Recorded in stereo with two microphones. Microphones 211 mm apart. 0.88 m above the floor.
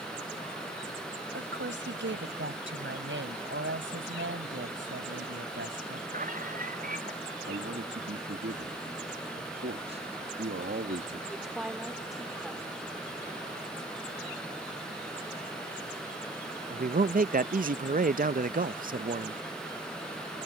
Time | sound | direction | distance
1.3 | a woman speaking | 70° right (ahead or behind) | ?
6.1 | a scream | 45° right (ahead or behind) | ?
7.5 | a man speaking | 60° right (ahead or behind) | ?
11.3 | a woman speaking | centre (ahead or behind) | ?
16.7 | a man speaking | 45° right (ahead or behind) | ?